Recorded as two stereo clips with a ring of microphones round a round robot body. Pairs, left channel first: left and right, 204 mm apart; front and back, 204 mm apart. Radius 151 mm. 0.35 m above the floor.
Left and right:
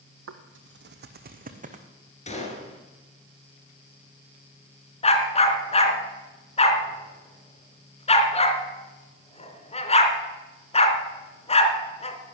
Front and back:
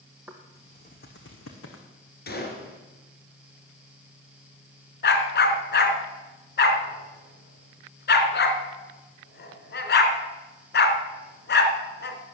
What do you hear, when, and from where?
0.3 s footsteps: 95° right, 0.9 m; by 1.9 s 40° right, 1.7 m
2.3 s a gunshot: 35° left, 2.5 m
5.0 s a dog barking: 30° left, 1.6 m